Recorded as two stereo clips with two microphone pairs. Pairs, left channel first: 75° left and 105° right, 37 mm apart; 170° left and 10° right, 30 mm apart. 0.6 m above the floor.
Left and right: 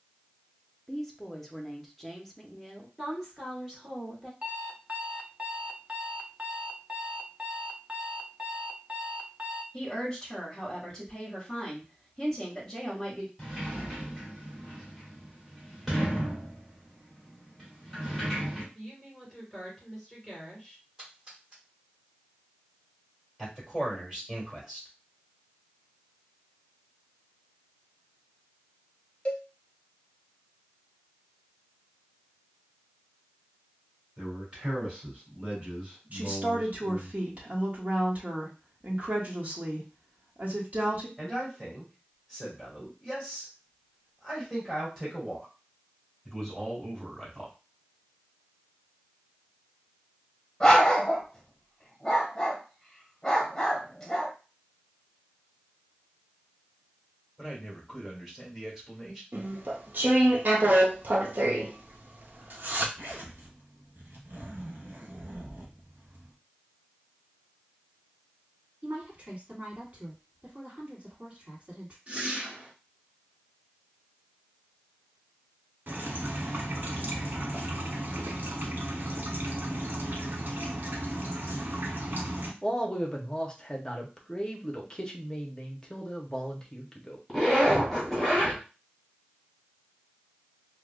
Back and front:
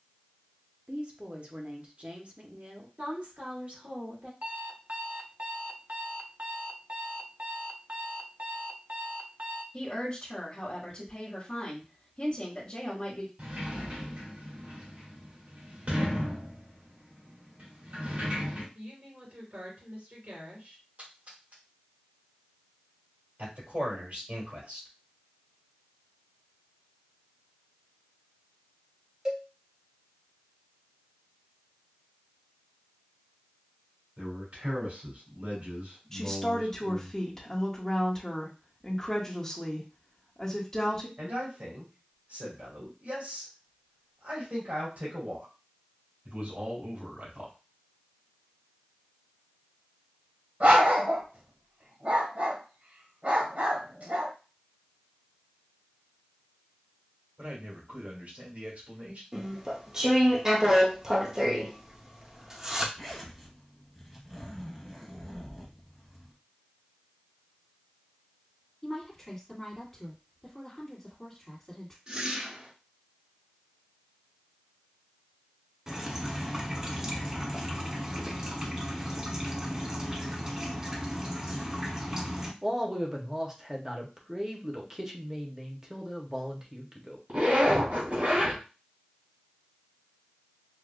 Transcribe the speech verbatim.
These boys were named James McNeill. Some scholars hold that he urged her, however, to pay her fine, hinting that jail might be You mean with regard to Mister Garish? At the coroner's inquest. There were terraces, ledges, She knolls, started to her and... feet and looked round her incredulously, as if doubting. And I think, said Bellew, yes, I think I'll take a walk. It was all over, I thought. But I never could understand the explanation. Chewing Apple Part three. He might have traced them right up to it, but for the hundreds of horse tracks that had... All would have been lost had not a brave little kitchen maid named Tilda volunteered to go.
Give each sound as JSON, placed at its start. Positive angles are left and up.
{"t": 0.9, "sound": "a woman speaking", "azimuth_deg": -5, "distance_m": 0.8}
{"t": 3.0, "sound": "a woman speaking", "azimuth_deg": -25, "distance_m": 1.7}
{"t": 4.4, "sound": "an alarm clock", "azimuth_deg": -45, "distance_m": 0.5}
{"t": 9.7, "sound": "a woman speaking", "azimuth_deg": 140, "distance_m": 1.2}
{"t": 13.4, "sound": "a sliding door", "azimuth_deg": -20, "distance_m": 1.6}
{"t": 18.8, "sound": "a woman speaking", "azimuth_deg": -5, "distance_m": 2.5}
{"t": 21.0, "sound": "a splash", "azimuth_deg": -30, "distance_m": 2.0}
{"t": 23.4, "sound": "a man speaking", "azimuth_deg": -30, "distance_m": 2.0}
{"t": 29.2, "sound": "a cowbell", "azimuth_deg": 45, "distance_m": 0.9}
{"t": 34.2, "sound": "a man speaking", "azimuth_deg": -40, "distance_m": 2.5}
{"t": 36.1, "sound": "a woman speaking", "azimuth_deg": -125, "distance_m": 1.0}
{"t": 41.2, "sound": "a man speaking", "azimuth_deg": -25, "distance_m": 2.5}
{"t": 46.2, "sound": "a man speaking", "azimuth_deg": -15, "distance_m": 2.5}
{"t": 50.6, "sound": "a dog barking", "azimuth_deg": -5, "distance_m": 1.2}
{"t": 57.4, "sound": "a man speaking", "azimuth_deg": -25, "distance_m": 1.7}
{"t": 59.3, "sound": "chewing", "azimuth_deg": -80, "distance_m": 0.6}
{"t": 63.0, "sound": "a zipper", "azimuth_deg": -100, "distance_m": 1.1}
{"t": 68.8, "sound": "a woman speaking", "azimuth_deg": -115, "distance_m": 1.6}
{"t": 72.1, "sound": "a whoosh", "azimuth_deg": -55, "distance_m": 1.3}
{"t": 75.9, "sound": "dripping", "azimuth_deg": -80, "distance_m": 1.0}
{"t": 82.6, "sound": "a man speaking", "azimuth_deg": 40, "distance_m": 0.7}
{"t": 87.3, "sound": "a zipper", "azimuth_deg": -10, "distance_m": 2.0}